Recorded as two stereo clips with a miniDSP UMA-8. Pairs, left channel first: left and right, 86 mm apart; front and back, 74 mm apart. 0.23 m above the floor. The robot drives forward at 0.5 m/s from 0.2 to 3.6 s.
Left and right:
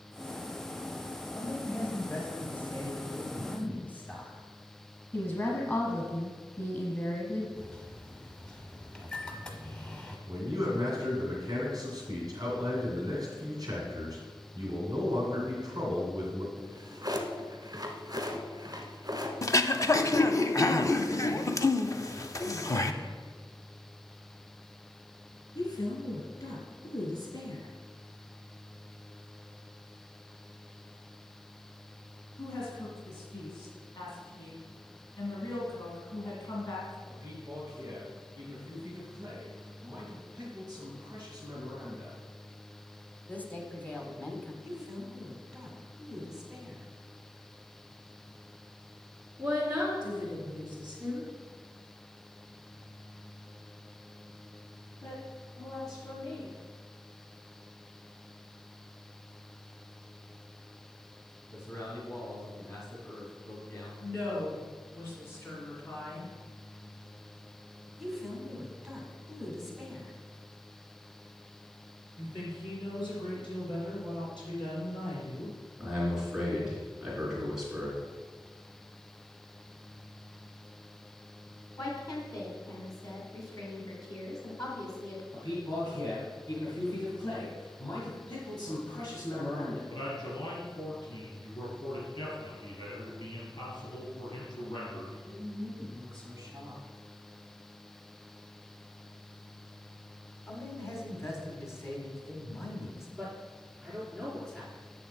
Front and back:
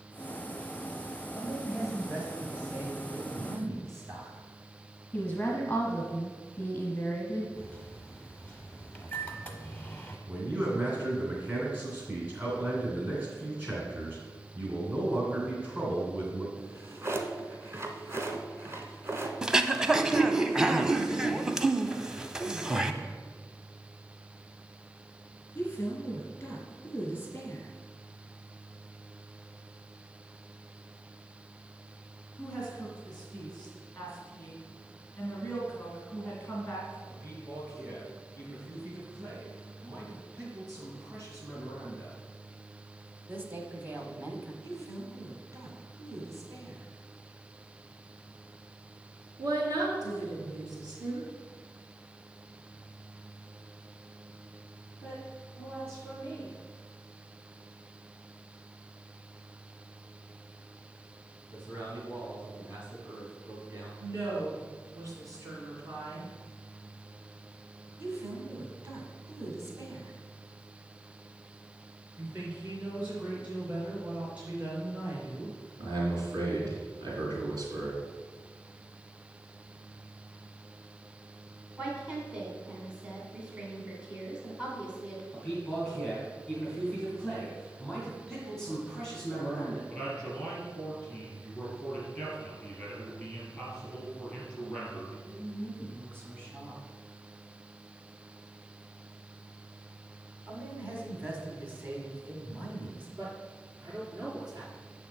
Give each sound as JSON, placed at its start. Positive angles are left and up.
{"t": 1.3, "sound": "a man speaking", "azimuth_deg": 70, "distance_m": 1.2}
{"t": 5.1, "sound": "a woman speaking", "azimuth_deg": 50, "distance_m": 1.1}
{"t": 7.6, "sound": "a microwave", "azimuth_deg": 40, "distance_m": 1.0}
{"t": 10.3, "sound": "a man speaking", "azimuth_deg": -120, "distance_m": 2.5}
{"t": 16.6, "sound": "a drawer", "azimuth_deg": -130, "distance_m": 0.9}
{"t": 19.4, "sound": "throat clearing", "azimuth_deg": 105, "distance_m": 0.5}
{"t": 25.6, "sound": "a woman speaking", "azimuth_deg": 60, "distance_m": 3.0}
{"t": 32.4, "sound": "a woman speaking", "azimuth_deg": 75, "distance_m": 3.0}
{"t": 37.1, "sound": "a man speaking", "azimuth_deg": -140, "distance_m": 2.0}
{"t": 43.3, "sound": "a woman speaking", "azimuth_deg": 145, "distance_m": 1.1}
{"t": 44.6, "sound": "a woman speaking", "azimuth_deg": -170, "distance_m": 2.0}
{"t": 49.4, "sound": "a woman speaking", "azimuth_deg": -170, "distance_m": 3.0}
{"t": 55.0, "sound": "a woman speaking", "azimuth_deg": 110, "distance_m": 3.0}
{"t": 61.5, "sound": "a man speaking", "azimuth_deg": 130, "distance_m": 1.9}
{"t": 64.0, "sound": "a woman speaking", "azimuth_deg": 145, "distance_m": 2.5}
{"t": 68.0, "sound": "a woman speaking", "azimuth_deg": -175, "distance_m": 1.9}
{"t": 72.2, "sound": "a woman speaking", "azimuth_deg": 110, "distance_m": 4.0}
{"t": 75.8, "sound": "a man speaking", "azimuth_deg": -170, "distance_m": 3.0}
{"t": 81.8, "sound": "a woman speaking", "azimuth_deg": 110, "distance_m": 2.0}
{"t": 85.3, "sound": "a man speaking", "azimuth_deg": 80, "distance_m": 2.5}
{"t": 89.9, "sound": "a man speaking", "azimuth_deg": 75, "distance_m": 4.0}
{"t": 95.3, "sound": "a woman speaking", "azimuth_deg": -130, "distance_m": 2.5}
{"t": 100.5, "sound": "a man speaking", "azimuth_deg": 125, "distance_m": 1.8}
{"t": 103.2, "sound": "a man speaking", "azimuth_deg": 175, "distance_m": 3.0}